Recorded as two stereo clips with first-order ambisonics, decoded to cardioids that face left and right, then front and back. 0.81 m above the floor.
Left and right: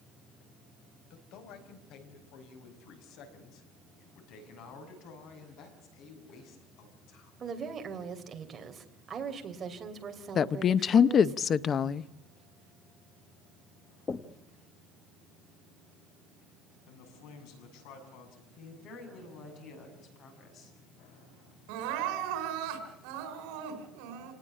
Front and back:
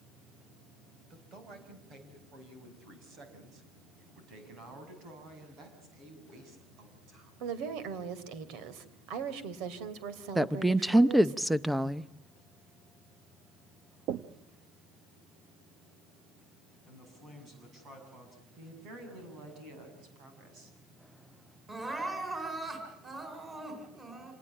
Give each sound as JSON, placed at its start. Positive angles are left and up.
{"t": 1.1, "sound": "a man speaking", "azimuth_deg": 120, "distance_m": 4.5}
{"t": 7.4, "sound": "a woman speaking", "azimuth_deg": -155, "distance_m": 3.0}
{"t": 10.3, "sound": "a woman speaking", "azimuth_deg": 95, "distance_m": 0.5}
{"t": 14.1, "sound": "knocking", "azimuth_deg": 155, "distance_m": 0.9}
{"t": 16.9, "sound": "a man speaking", "azimuth_deg": 110, "distance_m": 7.5}
{"t": 18.6, "sound": "a woman speaking", "azimuth_deg": 135, "distance_m": 7.5}
{"t": 21.7, "sound": "crying", "azimuth_deg": -105, "distance_m": 4.5}